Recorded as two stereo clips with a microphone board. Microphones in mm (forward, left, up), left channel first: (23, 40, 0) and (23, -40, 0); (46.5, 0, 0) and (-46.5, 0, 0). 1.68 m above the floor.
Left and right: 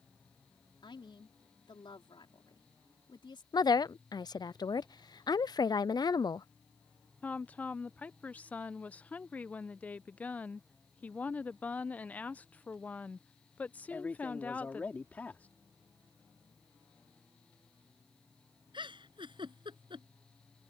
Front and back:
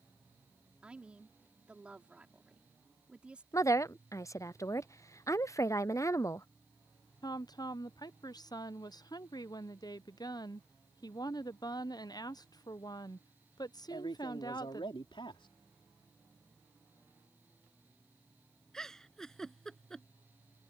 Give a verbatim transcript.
I mean, the love rivalry. With the Mother, I said afterward, I'm afraid I'm an animal. Tom Tom, the piper's son, was hungry when the day begun. He wanted a bun and asked for one, but soon Everything found out was already that... passed.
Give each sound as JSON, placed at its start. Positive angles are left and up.
{"t": 0.8, "sound": "a woman speaking", "azimuth_deg": 100}
{"t": 3.5, "sound": "a woman speaking", "azimuth_deg": 55}
{"t": 7.2, "sound": "a woman speaking", "azimuth_deg": 25}
{"t": 13.9, "sound": "a man speaking", "azimuth_deg": 20}
{"t": 18.7, "sound": "a giggle", "azimuth_deg": -85}